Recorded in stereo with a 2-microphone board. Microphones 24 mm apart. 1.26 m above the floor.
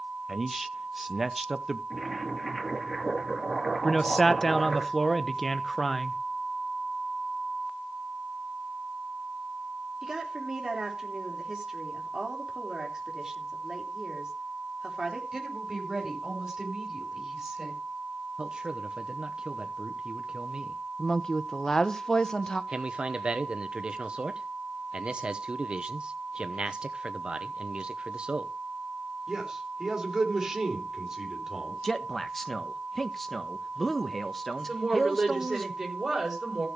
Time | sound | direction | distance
0.3 | a man speaking | 5° right (ahead or behind) | 0.7 m
1.9 | boiling | centre (ahead or behind) | 8 m
3.8 | a man speaking | 5° left (ahead or behind) | 0.9 m
10.0 | a woman speaking | 25° right (ahead or behind) | 3.5 m
15.3 | a woman speaking | 25° right (ahead or behind) | 4.5 m
18.4 | a man speaking | 40° right (ahead or behind) | 1.0 m
21.0 | a woman speaking | 25° left (ahead or behind) | 0.9 m
22.7 | a man speaking | 45° right (ahead or behind) | 0.8 m
29.3 | a man speaking | 20° right (ahead or behind) | 3.5 m
31.8 | a man speaking | 10° left (ahead or behind) | 1.2 m
34.7 | a woman speaking | 15° right (ahead or behind) | 5 m